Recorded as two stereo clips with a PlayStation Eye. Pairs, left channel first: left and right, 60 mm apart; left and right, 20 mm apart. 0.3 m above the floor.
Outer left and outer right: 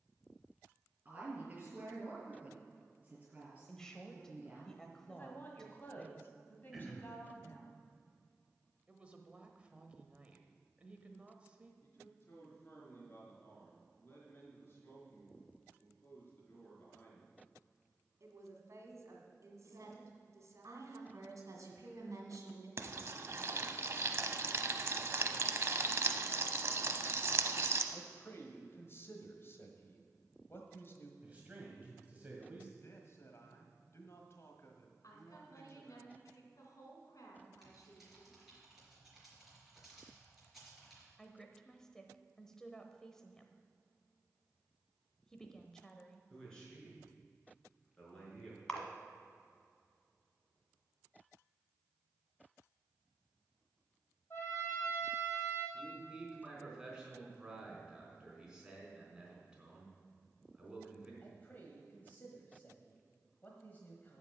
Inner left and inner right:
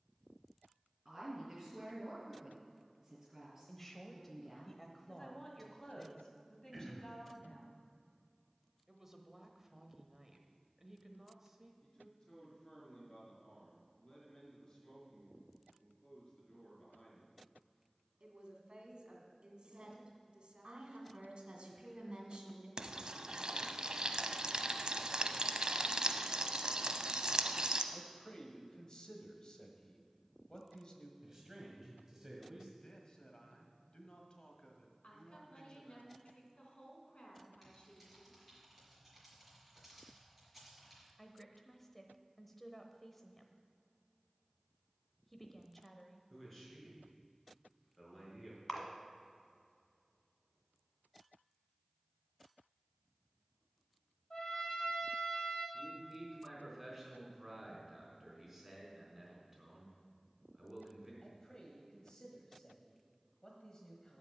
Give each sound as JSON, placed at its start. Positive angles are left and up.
{"t": 1.1, "sound": "a woman speaking", "side_deg": -30, "distance_m": 4.5}
{"t": 3.7, "sound": "a woman speaking", "side_deg": 10, "distance_m": 1.0}
{"t": 5.1, "sound": "a woman speaking", "side_deg": 35, "distance_m": 2.0}
{"t": 6.7, "sound": "throat clearing", "side_deg": -5, "distance_m": 1.4}
{"t": 8.9, "sound": "a woman speaking", "side_deg": -20, "distance_m": 1.1}
{"t": 11.8, "sound": "a man speaking", "side_deg": 35, "distance_m": 5.0}
{"t": 18.2, "sound": "a woman speaking", "side_deg": -55, "distance_m": 2.0}
{"t": 19.6, "sound": "a woman speaking", "side_deg": -65, "distance_m": 1.9}
{"t": 22.8, "sound": "frying", "side_deg": -45, "distance_m": 0.7}
{"t": 27.9, "sound": "a man speaking", "side_deg": 45, "distance_m": 1.6}
{"t": 31.2, "sound": "a man speaking", "side_deg": -25, "distance_m": 1.7}
{"t": 32.8, "sound": "a man speaking", "side_deg": 50, "distance_m": 1.5}
{"t": 35.0, "sound": "a woman speaking", "side_deg": 70, "distance_m": 3.0}
{"t": 37.6, "sound": "typing on a keyboard", "side_deg": -5, "distance_m": 4.5}
{"t": 41.2, "sound": "a woman speaking", "side_deg": 10, "distance_m": 0.9}
{"t": 46.3, "sound": "a man speaking", "side_deg": 10, "distance_m": 4.5}
{"t": 48.7, "sound": "a splash", "side_deg": 10, "distance_m": 1.4}
{"t": 54.3, "sound": "a trumpet", "side_deg": 40, "distance_m": 4.0}
{"t": 55.7, "sound": "a man speaking", "side_deg": -10, "distance_m": 4.0}
{"t": 61.2, "sound": "a man speaking", "side_deg": 30, "distance_m": 1.4}